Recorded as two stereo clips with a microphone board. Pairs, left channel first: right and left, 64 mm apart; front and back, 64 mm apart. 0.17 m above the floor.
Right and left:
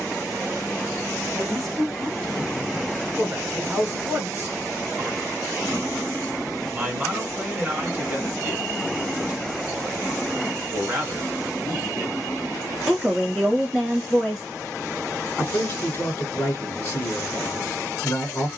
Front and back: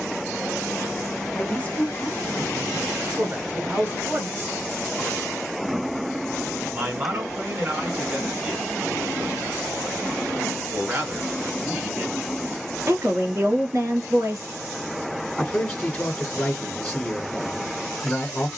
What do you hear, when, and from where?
1.3 s a woman speaking: straight ahead, 1.5 m
3.2 s a man speaking: 145° left, 1.6 m
6.7 s a man speaking: 145° left, 1.8 m
12.9 s a woman speaking: 170° left, 2 m
15.4 s a man speaking: 60° right, 1.4 m